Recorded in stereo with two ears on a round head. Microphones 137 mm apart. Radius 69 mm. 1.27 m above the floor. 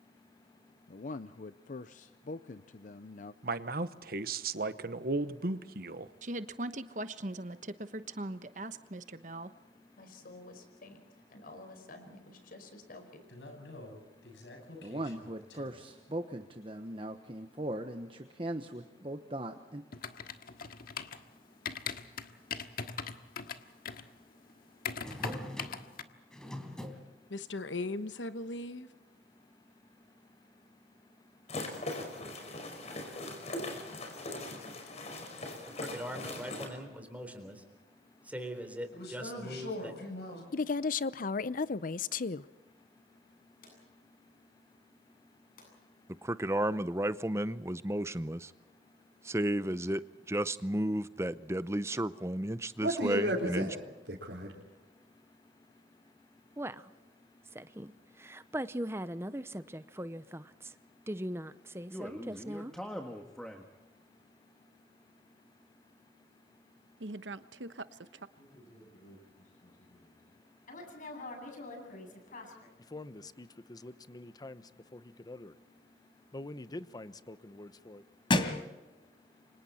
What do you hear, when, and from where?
0.9 s a man speaking: 50° left (ahead or behind), 0.7 m
3.4 s a man speaking: 65° right (ahead or behind), 1.2 m
6.2 s a woman speaking: 50° right (ahead or behind), 1.2 m
10.0 s a woman speaking: 65° left (ahead or behind), 5 m
13.3 s a man speaking: 85° left, 8 m
14.8 s a man speaking: 30° right (ahead or behind), 1.1 m
19.9 s typing on a keyboard: 60° left (ahead or behind), 1.4 m
25.0 s a drawer: 5° left (ahead or behind), 3 m
27.3 s a woman speaking: 75° left (ahead or behind), 1.2 m
31.5 s a rattle: 45° left (ahead or behind), 5.5 m
35.7 s a man speaking: 10° right (ahead or behind), 4 m
38.9 s a man speaking: 75° left (ahead or behind), 9.5 m
40.5 s a woman speaking: 60° left (ahead or behind), 0.7 m
43.6 s a drawer: 55° left (ahead or behind), 8 m
46.1 s a man speaking: 15° right (ahead or behind), 0.7 m
52.8 s a man speaking: 80° right, 4 m
56.6 s a woman speaking: 15° right (ahead or behind), 0.8 m
61.9 s a man speaking: 5° left (ahead or behind), 1.6 m
67.0 s a woman speaking: 80° right, 1.0 m
68.4 s a man speaking: 50° left (ahead or behind), 8 m
70.7 s a woman speaking: 55° left (ahead or behind), 8 m
72.8 s a man speaking: 25° left (ahead or behind), 1.0 m
78.3 s a thud: 35° left (ahead or behind), 1.9 m